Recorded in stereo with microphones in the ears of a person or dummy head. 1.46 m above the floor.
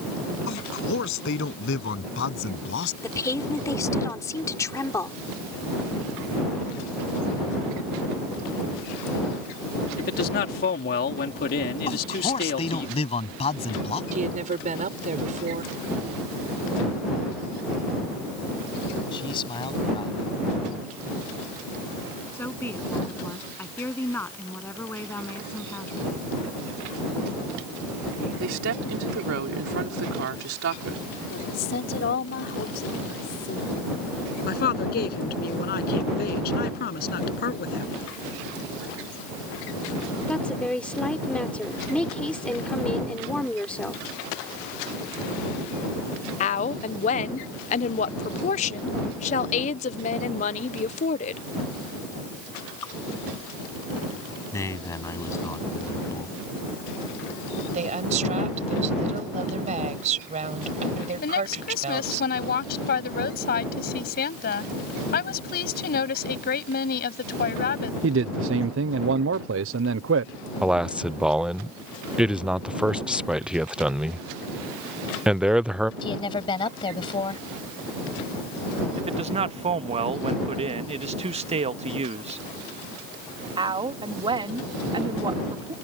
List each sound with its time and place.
0.5 s a man speaking: 90° left
3.0 s a woman speaking: 20° left (ahead or behind)
10.0 s a man speaking: 60° left (ahead or behind)
11.9 s a man speaking: 40° left (ahead or behind)
14.1 s a woman speaking: 45° right (ahead or behind)
19.1 s a man speaking: 30° left (ahead or behind)
22.3 s a woman speaking: 20° left (ahead or behind)
28.4 s a woman speaking: 60° right (ahead or behind)
31.3 s a woman speaking: 65° left (ahead or behind)
34.5 s a woman speaking: 65° left (ahead or behind)
40.3 s a woman speaking: 10° left (ahead or behind)
46.4 s a woman speaking: 40° left (ahead or behind)
52.8 s dripping: 30° left (ahead or behind)
54.5 s a man speaking: 20° left (ahead or behind)
57.7 s a woman speaking: 40° right (ahead or behind)
61.2 s a woman speaking: 65° left (ahead or behind)
68.0 s a man speaking: 65° right (ahead or behind)
70.6 s a man speaking: centre (ahead or behind)
76.0 s a woman speaking: 30° left (ahead or behind)
79.0 s a man speaking: 25° right (ahead or behind)
83.6 s a woman speaking: 20° right (ahead or behind)